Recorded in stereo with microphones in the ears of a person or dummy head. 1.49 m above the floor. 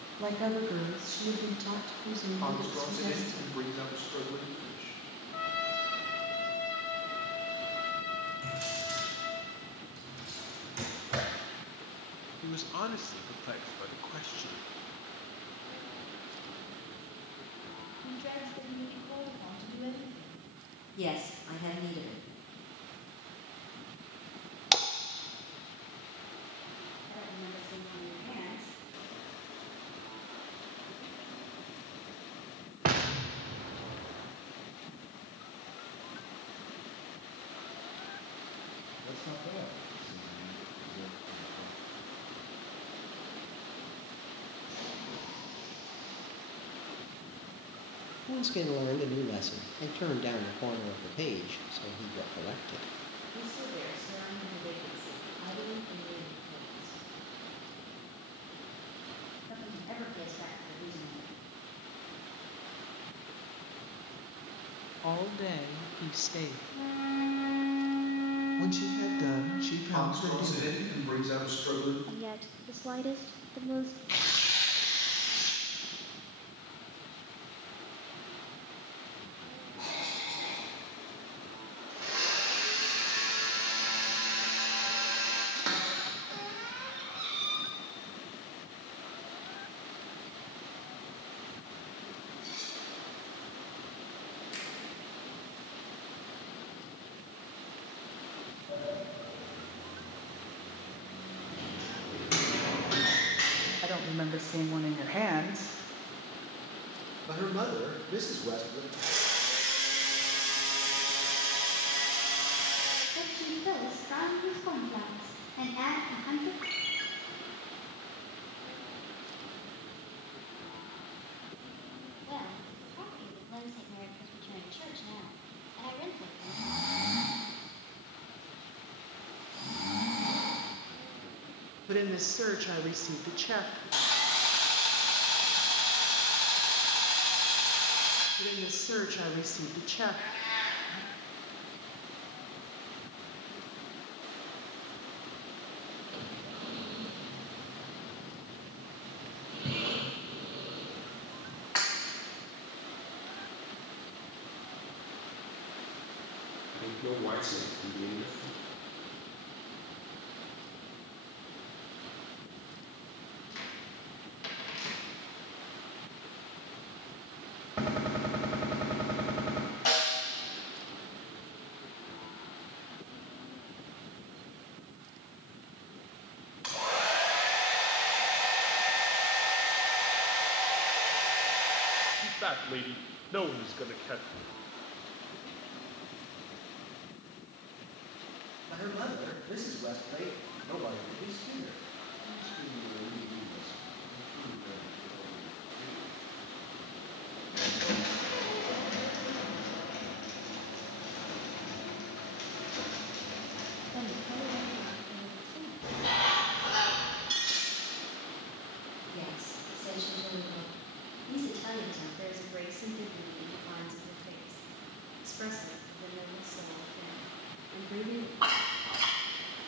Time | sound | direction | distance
0.2 | a woman speaking | 20° right (ahead or behind) | 0.9 m
2.4 | a man speaking | 10° left (ahead or behind) | 1.6 m
5.3 | a trumpet | 50° left (ahead or behind) | 1.4 m
8.4 | a drawer | 45° right (ahead or behind) | 2.5 m
12.4 | a man speaking | 65° left (ahead or behind) | 0.5 m
18.0 | a woman speaking | 65° left (ahead or behind) | 0.9 m
21.0 | a woman speaking | 60° left (ahead or behind) | 1.1 m
24.7 | a splash | 5° right (ahead or behind) | 0.5 m
27.1 | a woman speaking | 35° left (ahead or behind) | 2.0 m
32.9 | an explosion | 45° right (ahead or behind) | 0.5 m
39.0 | a man speaking | 65° left (ahead or behind) | 0.7 m
44.7 | a splash | 80° left | 1.8 m
48.3 | a man speaking | 35° left (ahead or behind) | 0.7 m
53.3 | a woman speaking | 35° right (ahead or behind) | 1.4 m
59.5 | a woman speaking | 25° left (ahead or behind) | 2.5 m
65.0 | a woman speaking | 60° left (ahead or behind) | 0.5 m
66.7 | a flute | 45° left (ahead or behind) | 1.5 m
68.6 | a woman speaking | 75° left (ahead or behind) | 0.6 m
69.9 | a man speaking | 85° left | 4 m
72.1 | a woman speaking | 15° right (ahead or behind) | 0.5 m
74.1 | tearing paper | 10° left (ahead or behind) | 0.6 m
79.8 | a cough | 75° left (ahead or behind) | 3 m
81.9 | a blender | 25° right (ahead or behind) | 2.5 m
85.5 | a cupboard door | 75° right (ahead or behind) | 1.3 m
92.4 | cutlery clinking | 70° left (ahead or behind) | 3 m
94.5 | a finger snap | 70° left (ahead or behind) | 1.8 m
98.7 | a sliding door | 50° left (ahead or behind) | 3 m
103.8 | a woman speaking | 20° right (ahead or behind) | 0.7 m
107.3 | a man speaking | 25° right (ahead or behind) | 1.4 m
108.9 | a blender | 75° right (ahead or behind) | 1.3 m
113.2 | a woman speaking | 50° left (ahead or behind) | 0.9 m
116.6 | a ringtone | 5° right (ahead or behind) | 0.9 m
122.3 | a woman speaking | 25° left (ahead or behind) | 1.4 m
126.4 | snoring | 45° left (ahead or behind) | 3 m
131.9 | a woman speaking | 65° right (ahead or behind) | 0.6 m
133.9 | sawing | 75° left (ahead or behind) | 0.8 m
138.4 | a woman speaking | 75° left (ahead or behind) | 0.8 m
140.2 | a cat meowing | 40° left (ahead or behind) | 1.2 m
146.1 | breathing | 55° right (ahead or behind) | 1.3 m
151.8 | breaking glass | 20° left (ahead or behind) | 2 m
156.7 | a man speaking | 70° left (ahead or behind) | 1.2 m
163.5 | a cupboard door | 70° left (ahead or behind) | 1.5 m
167.8 | a gunshot | 20° right (ahead or behind) | 1.8 m
169.8 | a snare drum | 50° left (ahead or behind) | 4 m
176.6 | a hair dryer | 10° right (ahead or behind) | 2.5 m
182.2 | a man speaking | 5° right (ahead or behind) | 0.6 m
184.3 | a thud | 40° left (ahead or behind) | 1.5 m
188.7 | a man speaking | 45° right (ahead or behind) | 1.7 m
192.2 | a man speaking | 80° left | 2.5 m
197.5 | a squeak | 45° left (ahead or behind) | 0.7 m
203.9 | a woman speaking | 25° right (ahead or behind) | 1.6 m
205.8 | a bird | 65° left (ahead or behind) | 3.5 m
207.3 | dishes clattering | 30° right (ahead or behind) | 1.2 m
209.1 | a woman speaking | 60° left (ahead or behind) | 3 m
212.2 | a woman speaking | 55° right (ahead or behind) | 1.2 m
218.4 | chewing | 30° right (ahead or behind) | 1.1 m